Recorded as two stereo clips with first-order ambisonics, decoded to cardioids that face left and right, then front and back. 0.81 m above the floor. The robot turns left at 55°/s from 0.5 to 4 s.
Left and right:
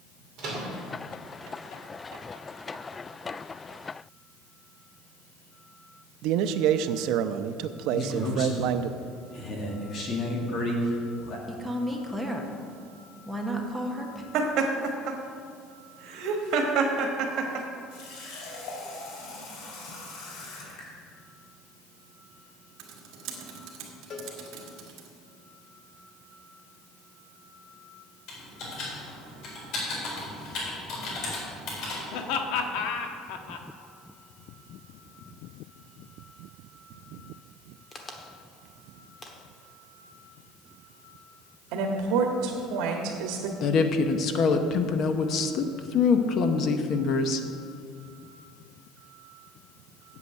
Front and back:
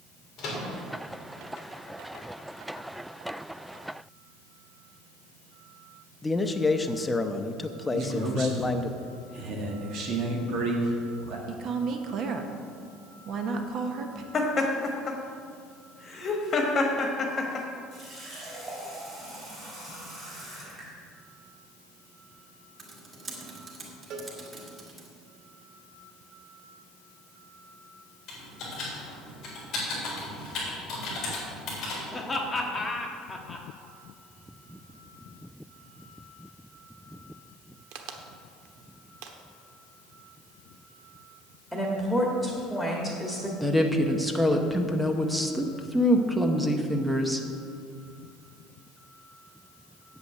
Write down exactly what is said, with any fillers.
The initiation ceremony took place in Fred Langdon. And if she ain't pretty, what? You call me Clara. Why not call her? An important point is that that impudent Scarlet Pimpernel would slip through clumsy fingers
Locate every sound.
0.4 s a microwave: 45° right, 2.5 m; by 0.7 s 60° right, 2.5 m
6.2 s a man speaking: 80° right, 0.6 m
7.9 s a man speaking: 145° left, 1.9 m
11.5 s a woman speaking: 175° right, 1.0 m
14.3 s laughter: 60° right, 1.2 m
17.9 s a running tap: 110° left, 2.5 m
22.8 s typing on a keyboard: 115° right, 1.7 m
24.1 s a cowbell: 140° left, 1.6 m
28.3 s typing on a keyboard: 55° left, 4 m
32.1 s laughter: 80° left, 1.2 m
37.9 s a crack: 165° left, 1.1 m
41.7 s a woman speaking: 95° right, 1.3 m
43.6 s a woman speaking: 95° left, 0.7 m